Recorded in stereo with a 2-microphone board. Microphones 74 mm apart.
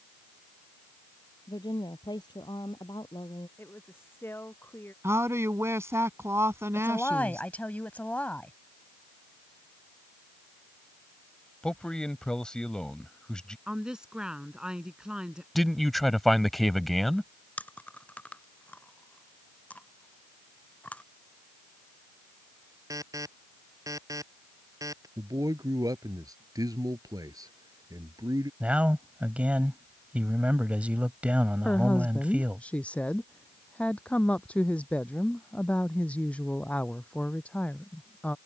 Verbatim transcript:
Virginia placed her arm about Lorraine. It was a still, clear... How do you wear sackcloth and ashes? It's a lie. I tell you, it's a lie. Popery and prelacy alone, whose... G On this ground, I declined to... Didn't you try to find the cave again? The boy grew up in this dismal place and brooded... Now, again, he remembered as he looked down on the Her homeland husband, field. She said, had come up to his bedroom about his usual hour for retiring. Uh,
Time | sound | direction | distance
1.5 | a woman speaking | 75° left (ahead or behind) | ?
3.6 | a woman speaking | 30° left (ahead or behind) | ?
5.0 | a woman speaking | 40° right (ahead or behind) | ?
6.8 | a woman speaking | 20° left (ahead or behind) | ?
11.6 | a man speaking | 10° left (ahead or behind) | ?
13.7 | a woman speaking | 10° right (ahead or behind) | ?
15.6 | a man speaking | centre (ahead or behind) | ?
17.6 | chewing | 20° left (ahead or behind) | ?
22.9 | an alarm | 50° right (ahead or behind) | ?
25.2 | a man speaking | 55° right (ahead or behind) | ?
28.6 | a man speaking | 20° right (ahead or behind) | ?
31.6 | a woman speaking | 15° left (ahead or behind) | ?